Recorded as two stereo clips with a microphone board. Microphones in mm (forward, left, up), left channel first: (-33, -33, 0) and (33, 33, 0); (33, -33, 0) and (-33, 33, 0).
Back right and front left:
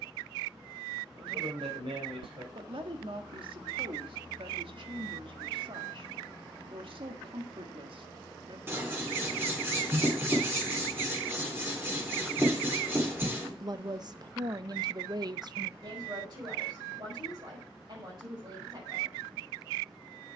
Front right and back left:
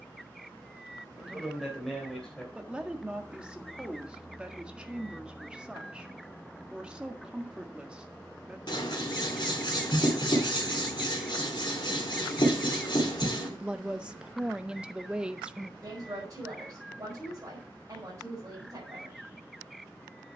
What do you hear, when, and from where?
1.1 s a man speaking: 55° left, 3.5 m; by 2.5 s 35° left, 3.5 m
2.5 s a woman speaking: 55° left, 1.7 m
8.7 s scissors: 20° right, 3 m
13.6 s a woman speaking: 55° left, 0.6 m
15.8 s a woman speaking: 80° left, 5.5 m